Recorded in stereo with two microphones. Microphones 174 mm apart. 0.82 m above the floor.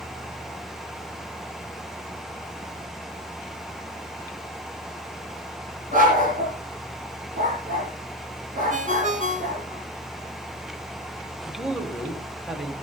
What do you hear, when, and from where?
5.9 s a dog barking: 50° right (ahead or behind), 9 m
8.7 s a ringtone: 45° right (ahead or behind), 2.5 m
11.4 s a woman speaking: 5° right (ahead or behind), 3.5 m